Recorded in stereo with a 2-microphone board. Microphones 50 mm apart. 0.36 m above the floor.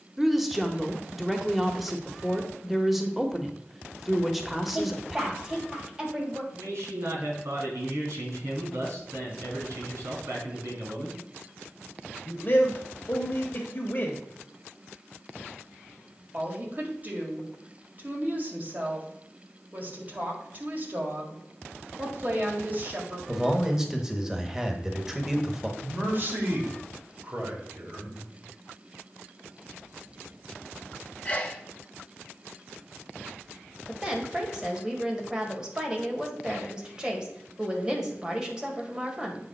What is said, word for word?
Through this jungle, directly opposite the fort, there is an opening through which passes. Take back, take back every word. May she not have thought it easier to change him thus than ever to change herself back into being a woman? You live only if you win. All he could do to amuse himself was to talk to his dog or play on his shepherd. Of all instances I had that attribute the fault. Mercy! cried Karen. But then Frank says we were in the crowd that was fighting and it wasn't fair that Mister Chase, who was an innocent party, should suffer from our fun.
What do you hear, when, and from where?
0.2 s a woman speaking: 5° right (ahead or behind), 1.0 m
4.7 s a woman speaking: 15° right (ahead or behind), 1.9 m
6.5 s a man speaking: 65° right (ahead or behind), 3.5 m
12.3 s a man speaking: 40° left (ahead or behind), 1.0 m
16.3 s a woman speaking: 35° right (ahead or behind), 1.9 m
23.3 s a man speaking: 10° right (ahead or behind), 1.1 m
25.8 s a man speaking: 40° right (ahead or behind), 2 m
31.2 s a sneeze: 30° left (ahead or behind), 1.1 m
33.9 s a woman speaking: 15° right (ahead or behind), 1.6 m